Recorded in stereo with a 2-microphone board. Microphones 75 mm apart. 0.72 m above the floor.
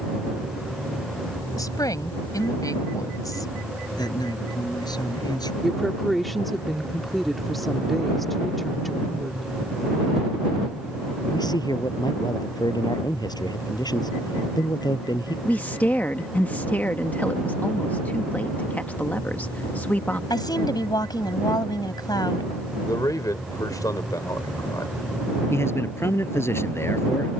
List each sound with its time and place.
1.6 s a woman speaking: 55° left (ahead or behind)
4.0 s a man speaking: 65° left (ahead or behind)
5.6 s a woman speaking: centre (ahead or behind)
11.3 s a man speaking: 65° left (ahead or behind)
15.4 s a woman speaking: 20° left (ahead or behind)
20.3 s a woman speaking: 65° left (ahead or behind)
22.9 s a man speaking: 55° left (ahead or behind)
25.5 s a man speaking: 35° left (ahead or behind)